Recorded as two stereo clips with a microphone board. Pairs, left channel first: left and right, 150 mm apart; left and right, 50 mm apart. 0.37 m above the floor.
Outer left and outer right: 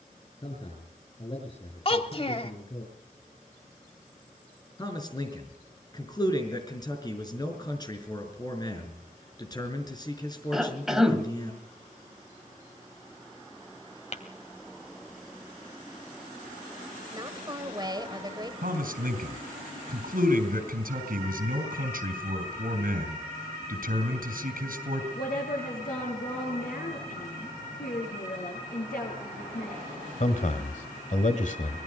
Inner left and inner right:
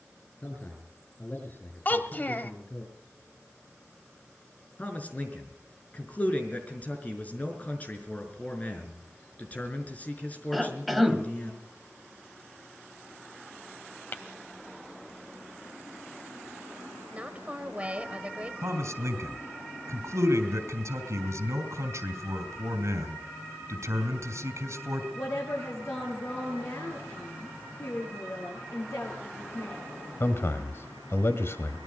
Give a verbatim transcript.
Enter. Thomas Lincoln, concluding that Kentucky was no country for a poor man, determined to seek his fortune in Indiana. Not far away are the great... Thomas Lincoln, concluding that Kentucky was no country for a poor man, determined to seek his fortune. Whatever has gone wrong now, queried Marilla, in doubt and dismay. Sometimes a legislator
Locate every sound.
0.4 s a man speaking: 35° left (ahead or behind), 6.5 m
1.9 s a child speaking: 40° left (ahead or behind), 1.4 m
4.8 s a man speaking: 25° left (ahead or behind), 5 m
10.5 s a cough: 5° right (ahead or behind), 2 m
14.1 s tapping: 50° left (ahead or behind), 2 m
17.1 s a woman speaking: 30° right (ahead or behind), 1.6 m
18.6 s a man speaking: 70° right (ahead or behind), 4 m
25.1 s a woman speaking: 80° left, 8 m
30.2 s a man speaking: 55° left (ahead or behind), 1.8 m